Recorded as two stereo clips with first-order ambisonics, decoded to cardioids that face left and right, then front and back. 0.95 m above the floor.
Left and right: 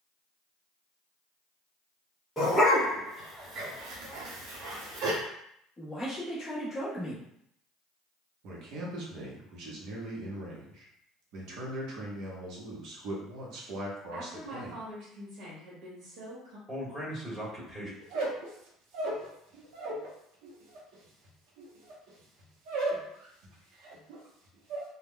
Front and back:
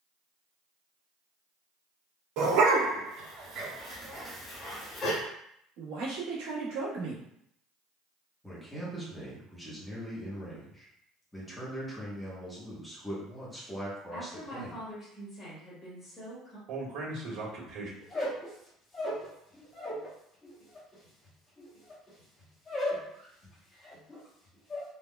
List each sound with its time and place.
2.4 s a dog barking: 170° left, 1.2 m; by 5.2 s 65° right, 1.3 m
5.8 s a man speaking: 165° left, 1.1 m
8.4 s a man speaking: 85° right, 0.8 m
14.1 s a woman speaking: 70° right, 1.1 m
16.7 s a man speaking: 175° left, 1.4 m
18.0 s a squeak: 70° right, 0.8 m